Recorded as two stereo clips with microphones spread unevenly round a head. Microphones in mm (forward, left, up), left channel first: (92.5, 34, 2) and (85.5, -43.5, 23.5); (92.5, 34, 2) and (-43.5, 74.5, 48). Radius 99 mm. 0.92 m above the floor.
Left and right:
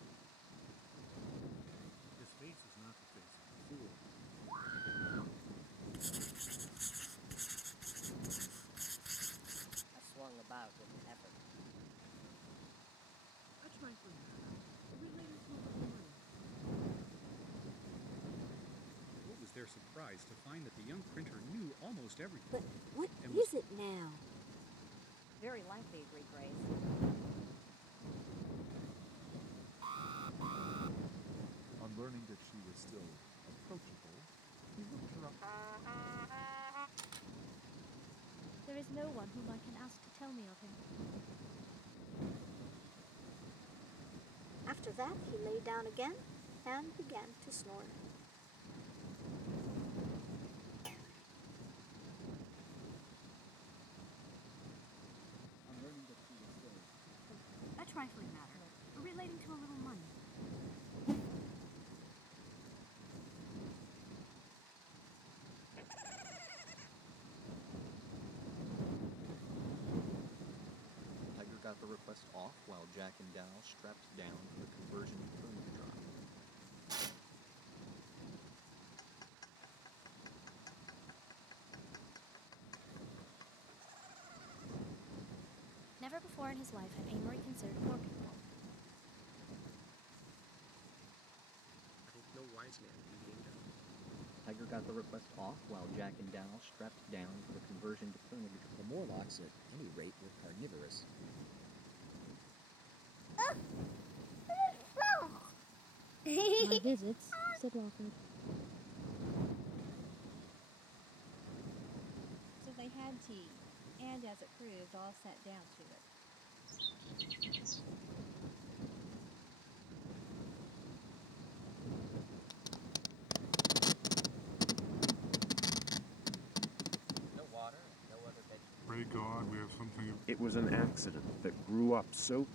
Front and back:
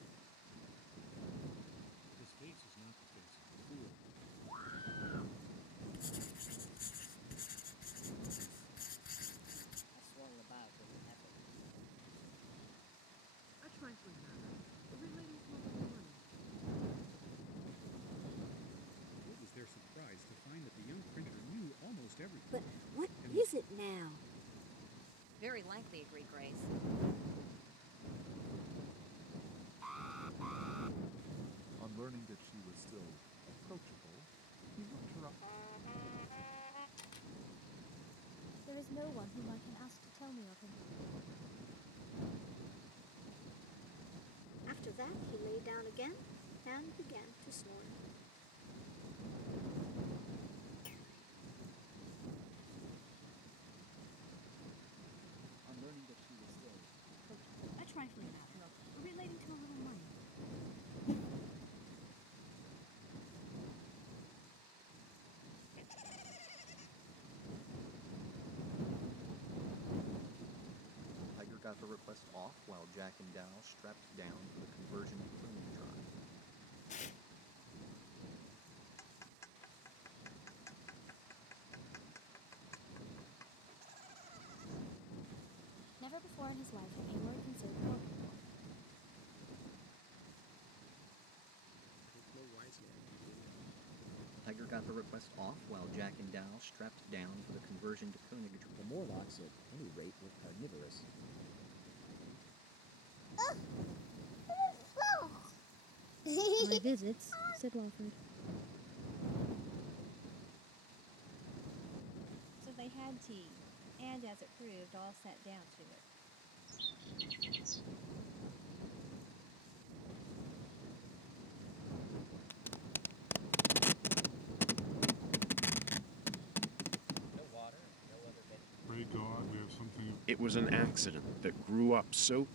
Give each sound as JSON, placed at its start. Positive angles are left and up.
{"t": 2.2, "sound": "a man speaking", "azimuth_deg": 25}
{"t": 4.5, "sound": "a scream", "azimuth_deg": -85}
{"t": 5.9, "sound": "writing", "azimuth_deg": -10}
{"t": 9.9, "sound": "a man speaking", "azimuth_deg": -25}
{"t": 13.6, "sound": "a woman speaking", "azimuth_deg": -115}
{"t": 19.2, "sound": "a man speaking", "azimuth_deg": 0}
{"t": 22.5, "sound": "a woman speaking", "azimuth_deg": -145}
{"t": 25.4, "sound": "a woman speaking", "azimuth_deg": 145}
{"t": 29.8, "sound": "an alarm", "azimuth_deg": -110}
{"t": 31.8, "sound": "a man speaking", "azimuth_deg": -100}
{"t": 35.4, "sound": "a trumpet", "azimuth_deg": -80}
{"t": 37.0, "sound": "a camera shutter", "azimuth_deg": -80}
{"t": 38.7, "sound": "a woman speaking", "azimuth_deg": 20}
{"t": 44.7, "sound": "a woman speaking", "azimuth_deg": -40}
{"t": 50.9, "sound": "a clunk", "azimuth_deg": -10}
{"t": 55.6, "sound": "a man speaking", "azimuth_deg": 120}
{"t": 57.8, "sound": "a woman speaking", "azimuth_deg": 20}
{"t": 61.1, "sound": "a whoosh", "azimuth_deg": 0}
{"t": 65.8, "sound": "laughter", "azimuth_deg": 20}
{"t": 71.3, "sound": "a man speaking", "azimuth_deg": -120}
{"t": 76.9, "sound": "tearing paper", "azimuth_deg": -65}
{"t": 79.0, "sound": "ticking", "azimuth_deg": 55}
{"t": 83.7, "sound": "laughter", "azimuth_deg": -135}
{"t": 86.0, "sound": "a woman speaking", "azimuth_deg": 5}
{"t": 92.1, "sound": "a man speaking", "azimuth_deg": 0}
{"t": 94.4, "sound": "a man speaking", "azimuth_deg": 170}
{"t": 98.8, "sound": "a man speaking", "azimuth_deg": -85}
{"t": 103.4, "sound": "a child speaking", "azimuth_deg": 30}
{"t": 106.6, "sound": "a woman speaking", "azimuth_deg": -145}
{"t": 112.6, "sound": "a woman speaking", "azimuth_deg": -135}
{"t": 116.7, "sound": "a bird", "azimuth_deg": -135}
{"t": 122.5, "sound": "tape being pulled", "azimuth_deg": 55}
{"t": 127.3, "sound": "a man speaking", "azimuth_deg": -75}
{"t": 128.9, "sound": "a man speaking", "azimuth_deg": 25}
{"t": 130.3, "sound": "a man speaking", "azimuth_deg": 135}